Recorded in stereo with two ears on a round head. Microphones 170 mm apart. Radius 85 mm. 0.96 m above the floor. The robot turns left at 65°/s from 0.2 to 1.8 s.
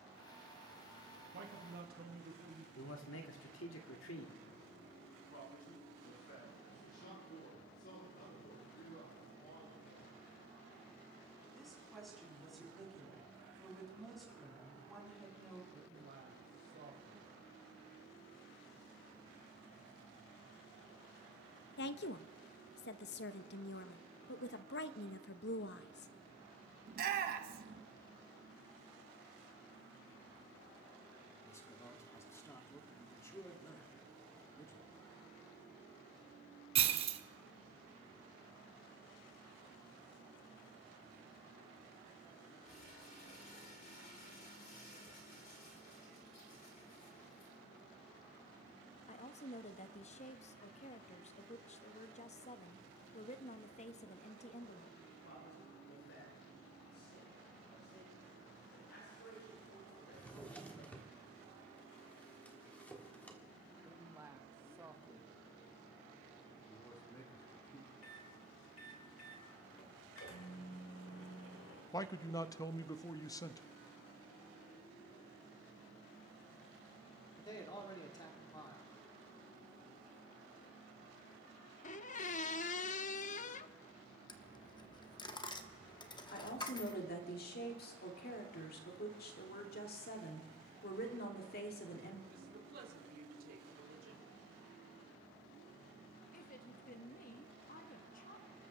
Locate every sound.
1.3 s a man speaking: 65° right (ahead or behind), 1.8 m; by 2.6 s 50° right (ahead or behind), 1.8 m
2.8 s a man speaking: 75° left (ahead or behind), 1.9 m
5.3 s a man speaking: 85° left, 6.5 m
6.7 s a man speaking: 55° left (ahead or behind), 9.5 m
11.6 s a woman speaking: centre (ahead or behind), 6.5 m
15.7 s a man speaking: 55° right (ahead or behind), 4 m
21.8 s a woman speaking: 60° left (ahead or behind), 0.7 m
26.9 s a shout: 50° right (ahead or behind), 1.4 m
31.4 s a man speaking: 15° left (ahead or behind), 2.5 m
36.8 s breaking glass: 30° right (ahead or behind), 1.2 m
42.6 s crumpling: 50° left (ahead or behind), 5.5 m
49.1 s a woman speaking: 35° left (ahead or behind), 0.8 m
55.2 s a man speaking: 80° left, 9 m
60.1 s a drawer: 10° left (ahead or behind), 1.5 m
63.8 s a man speaking: 15° right (ahead or behind), 1.3 m
66.7 s a man speaking: 15° left (ahead or behind), 2.5 m
68.0 s a microwave: 80° left, 3 m
71.9 s a man speaking: 20° left (ahead or behind), 0.7 m
77.4 s a man speaking: 20° left (ahead or behind), 2.5 m
81.8 s a squeak: 40° left (ahead or behind), 0.6 m
84.3 s a dropped coin: 25° left (ahead or behind), 0.9 m
86.3 s a woman speaking: 55° left (ahead or behind), 2.5 m
92.3 s a woman speaking: 50° right (ahead or behind), 3.5 m
96.3 s a woman speaking: 45° left (ahead or behind), 1.1 m